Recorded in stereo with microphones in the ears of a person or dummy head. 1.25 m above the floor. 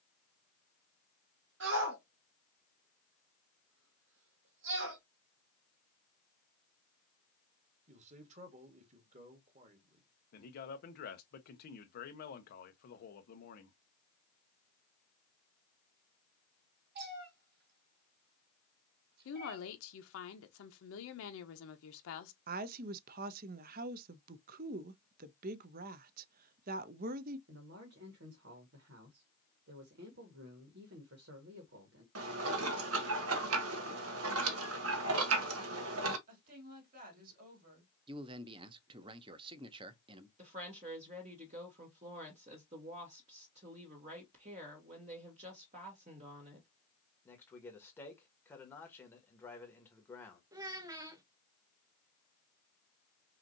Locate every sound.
1.6 s a shout: 70° right (ahead or behind), 2.5 m
7.9 s a man speaking: 35° right (ahead or behind), 1.4 m
10.3 s a man speaking: 50° left (ahead or behind), 0.9 m
16.9 s a cat meowing: 55° right (ahead or behind), 3 m
19.2 s a woman speaking: 85° left, 1.0 m
22.5 s a woman speaking: 45° right (ahead or behind), 0.6 m
27.5 s a man speaking: 70° right (ahead or behind), 1.4 m
32.1 s dishes clattering: 80° right, 0.9 m
36.3 s a woman speaking: 45° right (ahead or behind), 3 m
38.1 s a man speaking: 25° right (ahead or behind), 0.7 m
40.4 s a woman speaking: 40° right (ahead or behind), 0.9 m
47.2 s a man speaking: 10° left (ahead or behind), 1.5 m
50.5 s a child speaking: 15° right (ahead or behind), 0.5 m